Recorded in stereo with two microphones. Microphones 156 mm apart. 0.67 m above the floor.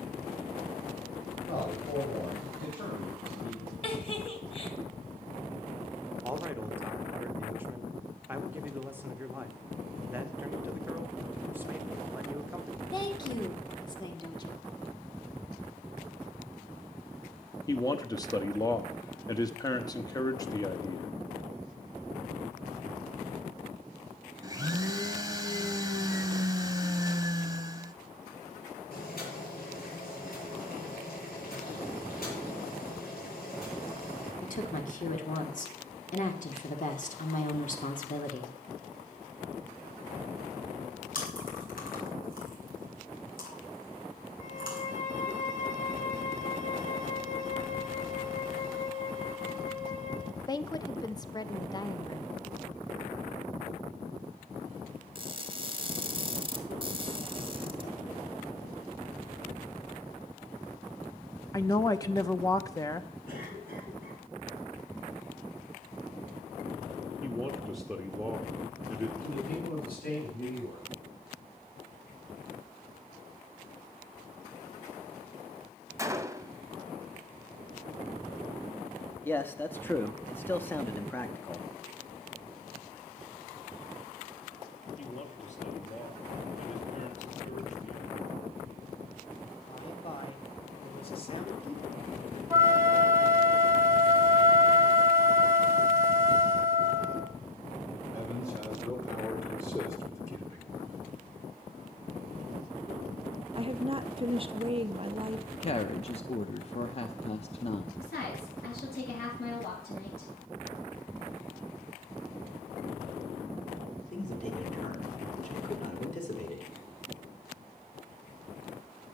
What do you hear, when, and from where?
1.4 s a man speaking: 80° left, 3.5 m
3.8 s a giggle: 35° left (ahead or behind), 2 m
6.2 s a man speaking: 15° right (ahead or behind), 1.1 m
12.9 s a woman speaking: 30° left (ahead or behind), 1.7 m
17.7 s a man speaking: 25° left (ahead or behind), 1.0 m
24.4 s a blender: 25° right (ahead or behind), 1.0 m
28.9 s boiling: 80° left, 7 m
34.4 s a woman speaking: 55° left (ahead or behind), 1.9 m
41.1 s chewing: 65° left (ahead or behind), 3.5 m
44.4 s a violin: 60° left (ahead or behind), 3.5 m
50.4 s a woman speaking: 25° left (ahead or behind), 0.6 m
55.1 s crushing: 35° right (ahead or behind), 1.5 m
61.5 s a woman speaking: 20° left (ahead or behind), 0.6 m
63.3 s a cough: 70° left (ahead or behind), 6.5 m
67.2 s a man speaking: centre (ahead or behind), 1.0 m
69.2 s a man speaking: 70° left (ahead or behind), 5.5 m
76.0 s a gunshot: 20° right (ahead or behind), 0.5 m
79.2 s a man speaking: 15° left (ahead or behind), 0.8 m
85.0 s a man speaking: 50° left (ahead or behind), 2 m
89.7 s a man speaking: 40° left (ahead or behind), 1.7 m
92.5 s a flute: 15° right (ahead or behind), 1.7 m
98.1 s a man speaking: 20° left (ahead or behind), 2.5 m
103.5 s a woman speaking: 35° right (ahead or behind), 0.7 m
105.5 s a woman speaking: 40° left (ahead or behind), 0.7 m
108.0 s a woman speaking: 80° left, 9 m
114.1 s a man speaking: 50° left (ahead or behind), 3 m